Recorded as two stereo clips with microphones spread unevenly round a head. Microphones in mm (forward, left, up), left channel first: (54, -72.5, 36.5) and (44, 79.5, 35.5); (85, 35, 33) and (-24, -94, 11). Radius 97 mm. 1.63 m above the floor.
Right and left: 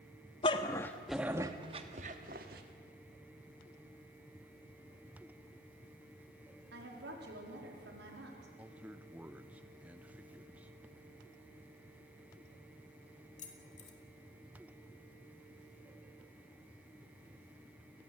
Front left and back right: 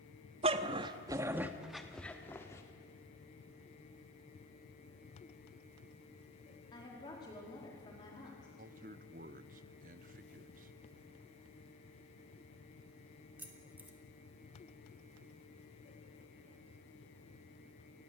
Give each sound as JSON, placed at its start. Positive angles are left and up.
{"t": 0.4, "sound": "a dog barking", "azimuth_deg": -100, "distance_m": 1.2}
{"t": 6.7, "sound": "a woman speaking", "azimuth_deg": 120, "distance_m": 4.5}
{"t": 8.6, "sound": "a man speaking", "azimuth_deg": 175, "distance_m": 0.9}
{"t": 13.4, "sound": "keys jangling", "azimuth_deg": -50, "distance_m": 3.0}